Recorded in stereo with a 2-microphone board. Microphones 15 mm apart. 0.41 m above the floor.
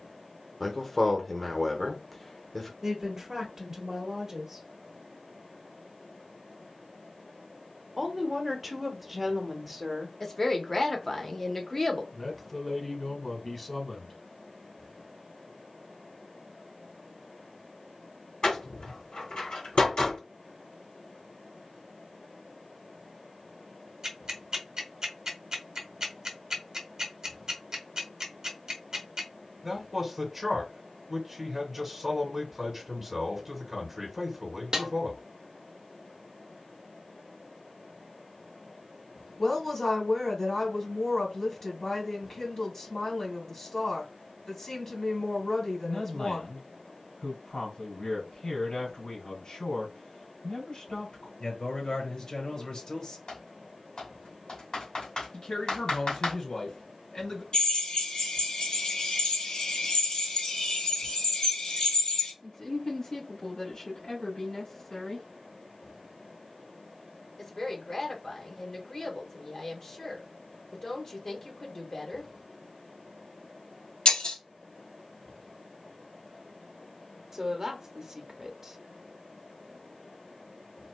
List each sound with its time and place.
0.6 s a man speaking: 15° left (ahead or behind), 0.9 m
2.8 s a woman speaking: 20° right (ahead or behind), 1.4 m
8.0 s a woman speaking: centre (ahead or behind), 1.0 m
10.2 s a woman speaking: 25° left (ahead or behind), 0.9 m
12.1 s a man speaking: 20° left (ahead or behind), 1.1 m
18.4 s a door slam: 70° left (ahead or behind), 3 m
24.0 s ticking: 30° right (ahead or behind), 1.1 m
29.6 s a man speaking: 5° right (ahead or behind), 1.7 m
34.7 s a snare drum: 40° right (ahead or behind), 0.7 m
39.4 s a woman speaking: 35° left (ahead or behind), 1.6 m
45.8 s a man speaking: 70° left (ahead or behind), 3 m
51.4 s a man speaking: 60° left (ahead or behind), 1.5 m
53.3 s typing on a keyboard: 70° left (ahead or behind), 1.9 m
55.3 s a man speaking: 55° left (ahead or behind), 2.5 m
57.5 s a drill: 75° left (ahead or behind), 2.5 m
62.4 s a woman speaking: 70° left (ahead or behind), 2 m
67.4 s a woman speaking: 40° left (ahead or behind), 1.4 m
74.0 s breaking glass: 75° left (ahead or behind), 2 m
77.3 s a woman speaking: 20° right (ahead or behind), 0.8 m